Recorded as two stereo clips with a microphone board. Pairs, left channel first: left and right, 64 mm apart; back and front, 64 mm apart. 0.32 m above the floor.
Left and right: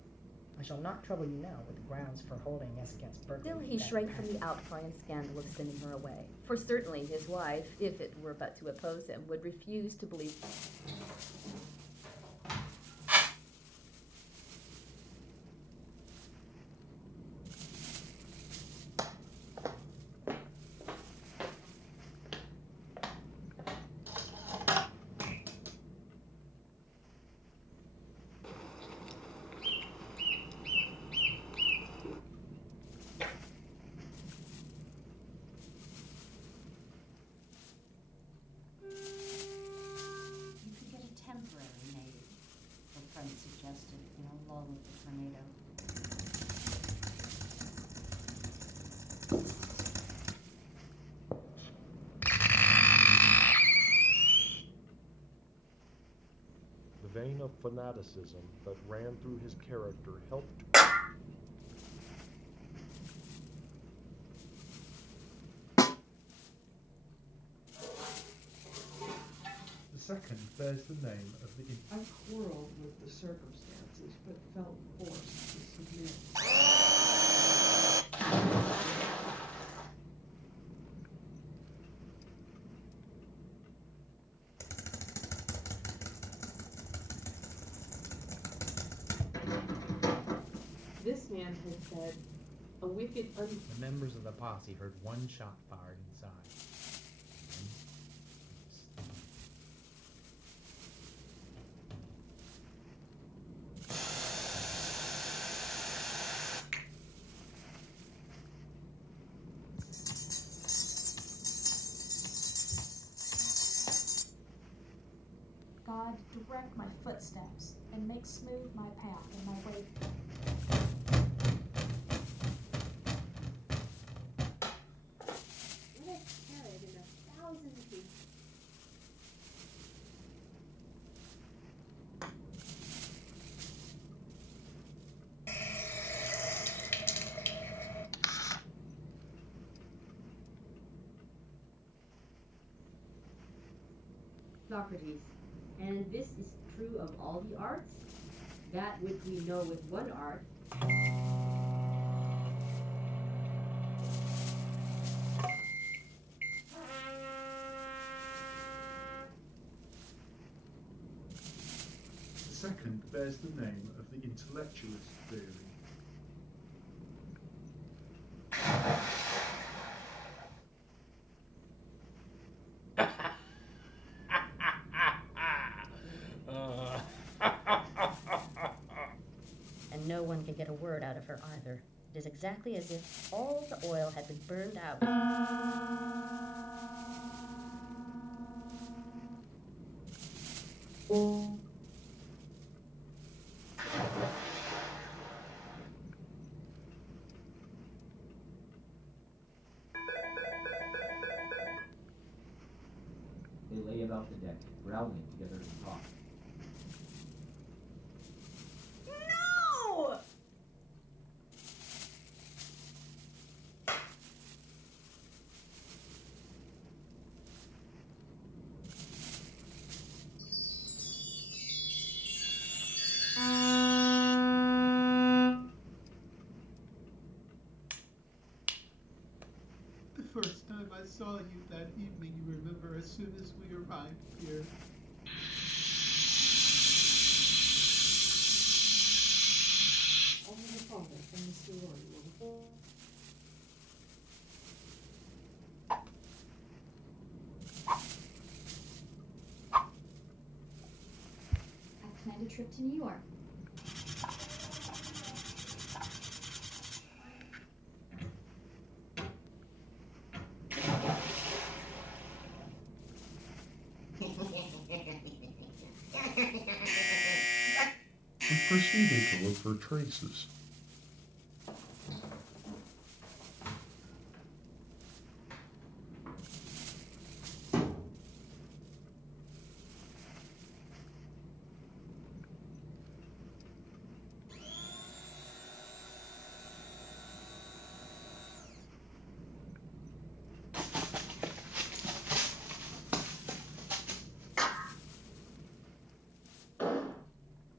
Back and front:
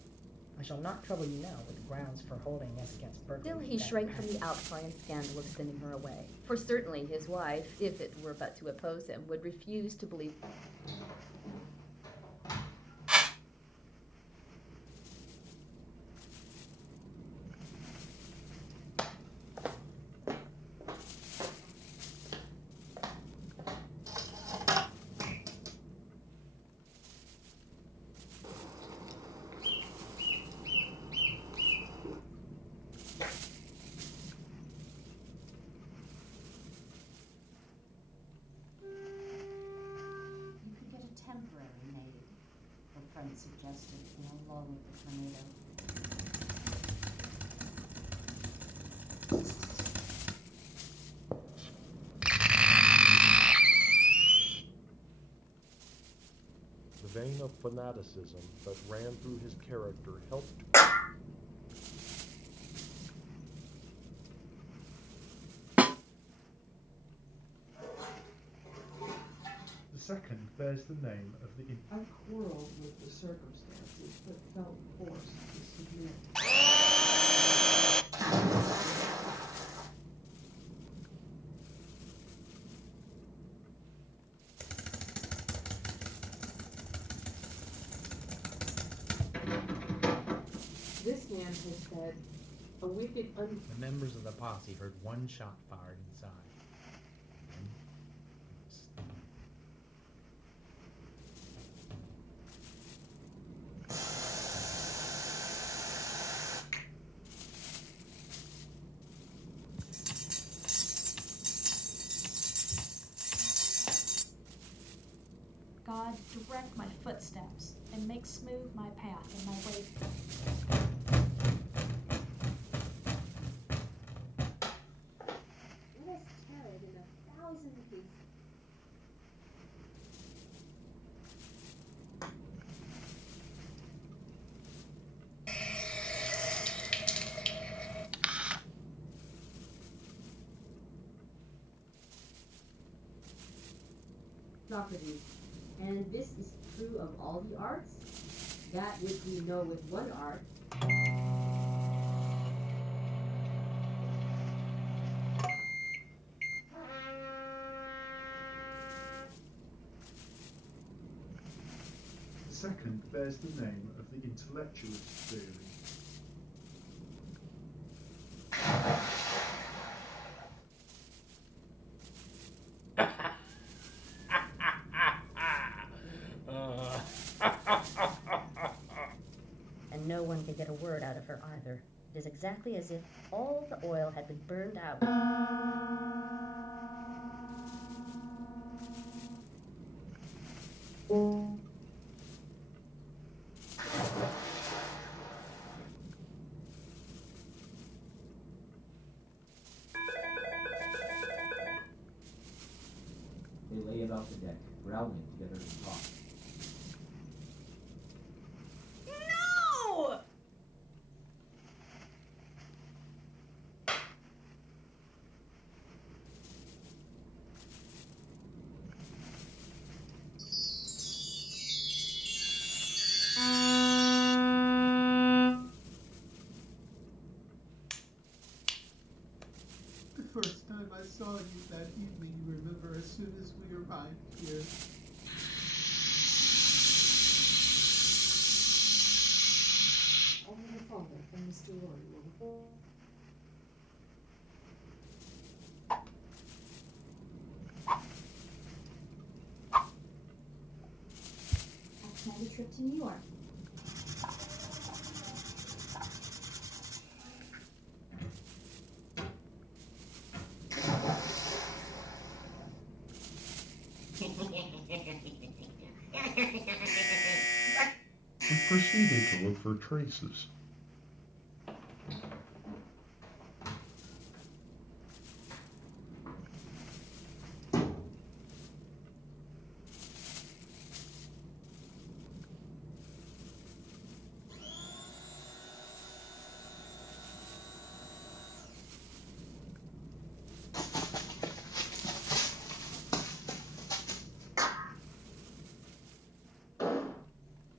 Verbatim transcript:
I shall not trouble you now with grounds for holding us against Berkeley. Still he shrank from the outcry and scandal of sending her away. For certainly his wife, if it were but to oppose him, would refuse to believe. Suggested, you know, along with the tornado. The vein of fanaticism that ran through his character helped The second bears the name of the... I quarreled with the circumstances, but felt forced to submit. This man had said, a wicked... Un- the members of the posse heard one shot fired inside. And then it was still. God, direct my footsteps and make smooth my path and my way. Let us tear it in a thousand pieces. Socrates, and this is true of all the arts? That which we know with one art. The second bears the name of the intellectualist theory. And no one could get a word out of her either. It is exactly as if all the oil had been burned out. They lay about the deck, growling together in talk. No! The first time I saw you that evening, you remember, as soon as we arrived here. Only your father and Mister Rory will... I've planned a trip to New York. We proceeded to look for traces.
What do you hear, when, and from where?
0.6 s a man speaking: 135° left, 1.1 m
3.4 s a woman speaking: 125° left, 1.2 m
10.4 s footsteps: 160° right, 7 m; by 13.3 s 160° left, 5 m
13.1 s a whoosh: 65° right, 1.4 m
19.0 s footsteps: 110° right, 0.6 m; by 23.9 s 5° right, 2.5 m
24.1 s a dropped coin: 30° right, 1.2 m
28.4 s a bird: 10° left, 1.8 m
33.2 s tapping: 170° left, 7.5 m
38.8 s a flute: 15° left, 3 m
40.6 s a woman speaking: 15° right, 2.5 m
45.8 s typing on a keyboard: 60° right, 1.4 m
49.3 s writing: 145° right, 4.5 m
51.3 s writing: 65° left, 0.9 m
57.0 s a man speaking: 40° right, 0.8 m
60.7 s a clap: 165° right, 1.3 m
65.8 s a snare drum: 65° left, 0.5 m
67.8 s dishes clattering: 175° left, 7 m
69.9 s a man speaking: 130° left, 1.7 m
71.9 s a woman speaking: 175° left, 6 m
76.3 s a blender: 100° right, 0.7 m
78.1 s a splash: 20° left, 3.5 m
84.6 s typing on a keyboard: 110° left, 1.7 m
89.3 s a rattle: 110° left, 3 m
91.0 s a woman speaking: 175° left, 7.5 m
93.7 s a man speaking: 125° right, 0.9 m
99.0 s a cupboard door: 10° left, 1.5 m
103.9 s boiling: 5° left, 1.9 m
106.7 s a finger snap: 170° right, 5.5 m
109.8 s a bell: 80° left, 0.7 m
115.8 s a woman speaking: 85° left, 2.5 m
120.0 s a rattle: 165° left, 1.8 m
124.6 s footsteps: 140° left, 4 m
125.9 s a woman speaking: 155° right, 7.5 m
132.2 s chopping: 165° right, 4 m
135.5 s a running tap: 115° left, 0.8 m
138.1 s a camera shutter: 70° left, 0.6 m
144.7 s a man speaking: 155° right, 6 m
150.7 s a microwave: 95° right, 0.7 m
156.7 s a trumpet: 165° left, 4.5 m
162.5 s a man speaking: straight behind, 5 m
168.5 s a splash: 150° left, 5 m
173.0 s laughter: 150° left, 1.0 m
179.9 s a woman speaking: 175° left, 1.3 m
185.0 s a piano: 150° left, 0.6 m
191.1 s a piano: 160° right, 5.5 m
193.8 s a splash: 170° right, 6 m
199.9 s a phone ringing: 55° left, 3.5 m
203.7 s a man speaking: 165° right, 3.5 m
209.1 s a shout: 100° left, 1.3 m
213.9 s a clap: 115° left, 1.4 m
220.4 s a chime: 90° left, 1.1 m
223.4 s a violin: 125° left, 1.2 m
227.9 s a finger snap: 110° right, 0.7 m
230.2 s a man speaking: 5° right, 2.5 m
235.3 s frying: 175° right, 7.5 m
240.4 s a woman speaking: 175° left, 7.5 m
242.4 s a piano: 65° right, 1.6 m
245.9 s a whoosh: 130° right, 0.5 m
252.0 s a woman speaking: 175° right, 6 m
253.8 s cutlery clinking: 5° left, 0.9 m
258.1 s a cupboard door: 170° left, 6.5 m
260.7 s a splash: 155° right, 6.5 m
264.2 s laughter: 55° left, 4.5 m
266.9 s an alarm: 175° left, 1.5 m
268.5 s a man speaking: 155° right, 1.4 m
271.7 s footsteps: 90° left, 1.2 m; by 277.5 s 165° left, 7 m
277.7 s a thud: 160° right, 5 m
284.5 s a blender: 170° left, 4.5 m
290.7 s running footsteps: 160° right, 1.2 m; by 294.5 s 155° right, 3 m
294.6 s a clap: 10° left, 2 m
296.8 s an explosion: 150° left, 4.5 m